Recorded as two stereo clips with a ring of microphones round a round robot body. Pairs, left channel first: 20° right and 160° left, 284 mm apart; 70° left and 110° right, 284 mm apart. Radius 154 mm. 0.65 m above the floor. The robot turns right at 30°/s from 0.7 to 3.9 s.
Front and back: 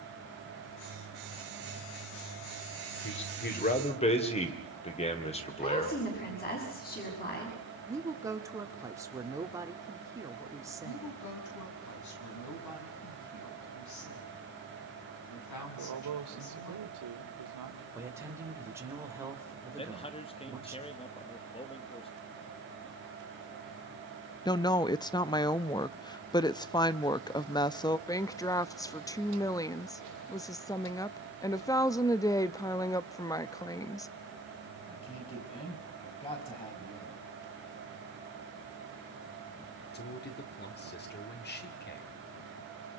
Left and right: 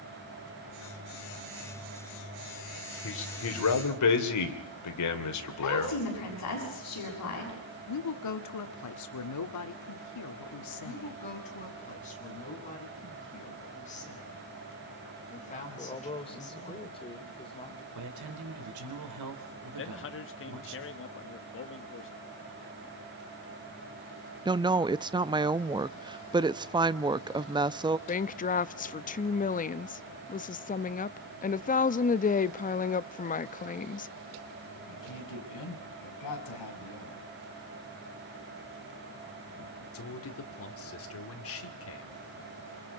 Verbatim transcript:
He's he's rather busy, began mister I have Blair. seen the princess, she replied. We will go to a place where nobody can hear what we say. We will go to a place where nobody can hear what we say. We found such a place. By attending to the general health of the then hunters came tearing up on their rolling horses. No, no, it's not my own work, but it's fine work of Maso. Bank drafts for two millions. This is summing up, and a thousand a day piling up for my claims. I can't give in. Got to have the other. So did the plump sister when she came.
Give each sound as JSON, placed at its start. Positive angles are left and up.
{"t": 3.0, "sound": "a man speaking", "azimuth_deg": 20, "distance_m": 3.0}
{"t": 5.6, "sound": "a woman speaking", "azimuth_deg": 35, "distance_m": 6.5}
{"t": 7.9, "sound": "a woman speaking", "azimuth_deg": 80, "distance_m": 1.5}
{"t": 10.8, "sound": "a woman speaking", "azimuth_deg": 0, "distance_m": 6.5}
{"t": 15.8, "sound": "a man speaking", "azimuth_deg": 140, "distance_m": 2.0}
{"t": 17.9, "sound": "a man speaking", "azimuth_deg": -120, "distance_m": 3.5}
{"t": 19.8, "sound": "a man speaking", "azimuth_deg": 40, "distance_m": 1.2}
{"t": 24.4, "sound": "a woman speaking", "azimuth_deg": -70, "distance_m": 0.5}
{"t": 28.1, "sound": "a woman speaking", "azimuth_deg": 45, "distance_m": 0.6}
{"t": 34.9, "sound": "a man speaking", "azimuth_deg": 50, "distance_m": 6.0}
{"t": 39.9, "sound": "a man speaking", "azimuth_deg": 30, "distance_m": 2.0}